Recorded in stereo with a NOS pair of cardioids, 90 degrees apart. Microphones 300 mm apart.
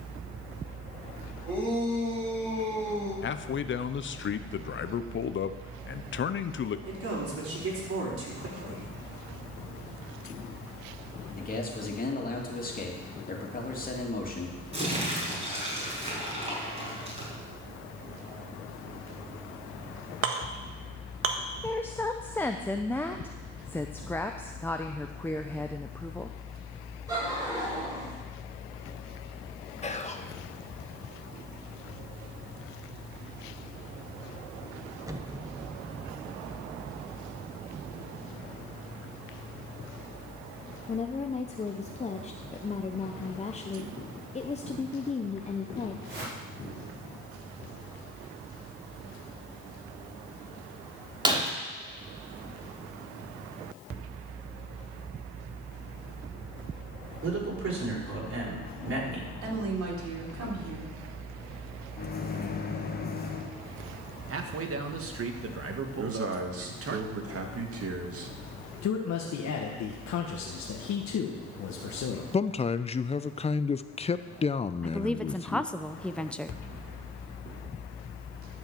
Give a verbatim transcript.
Ooh. Halfway down the street, the driver pulled up and turning to look. It goes, but she gets bored too quickly. The gas was again allowed to escape, with their propellers set in motion. There's some sense in that, said Scraps, nodding her queer head in approval. Whenever a knight's word was pledged, it mattered not how rashly, it was to be redeemed at any price. Political prisoner Club M met me. Emily, my dear, come here. Halfway down the street, the driver pulls up. Those eyes filled with happy tears. To it must be added the consciousness that he, too, was pursuing. Sometimes you have a kind of kept down man. I believe it's impossible, you. he ventured.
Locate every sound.
1.4 s a shout: 15° right, 6 m; by 3.1 s 25° right, 7 m
3.2 s a man speaking: 40° left, 0.8 m
6.9 s a man speaking: 45° right, 5 m
11.4 s a man speaking: 30° left, 3 m
14.7 s crumpling: 20° right, 5 m
20.2 s a clink: 50° right, 1.6 m
21.6 s a woman speaking: 5° left, 0.7 m
27.1 s laughter: 10° right, 5 m
29.8 s whispering: 20° left, 1.5 m
35.1 s an explosion: 10° right, 1.1 m
40.9 s a woman speaking: 20° left, 0.8 m
46.0 s a whoosh: 35° right, 4.5 m
51.2 s breaking glass: 15° right, 2.5 m
57.2 s a man speaking: 45° right, 5.5 m
59.4 s a woman speaking: 60° right, 4 m
62.0 s a microwave: 30° left, 1.4 m
64.3 s a man speaking: 50° right, 1.8 m
66.0 s a man speaking: 50° right, 2 m
68.8 s a man speaking: 65° left, 1.5 m
72.3 s a man speaking: 20° left, 0.6 m
74.8 s a woman speaking: 5° left, 0.6 m